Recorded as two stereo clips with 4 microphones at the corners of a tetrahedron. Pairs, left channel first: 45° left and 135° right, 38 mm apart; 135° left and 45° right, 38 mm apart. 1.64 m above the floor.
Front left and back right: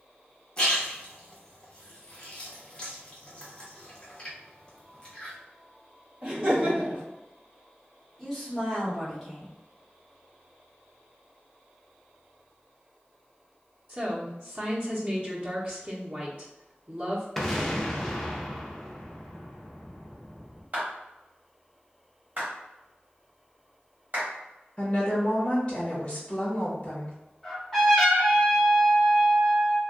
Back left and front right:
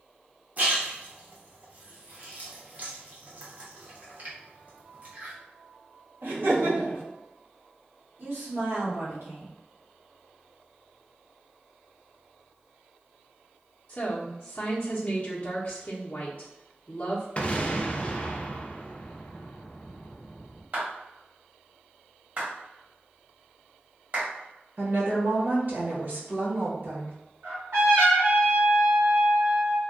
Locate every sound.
0.6 s a splash: 10° right, 1.0 m
6.2 s laughter: 70° right, 1.6 m
8.2 s a woman speaking: 40° right, 1.3 m
13.9 s a woman speaking: 175° right, 0.7 m
17.4 s an explosion: 125° left, 0.5 m
20.7 s a clap: 85° right, 1.8 m
24.8 s a woman speaking: 15° right, 1.0 m
27.4 s a trumpet: 40° right, 1.9 m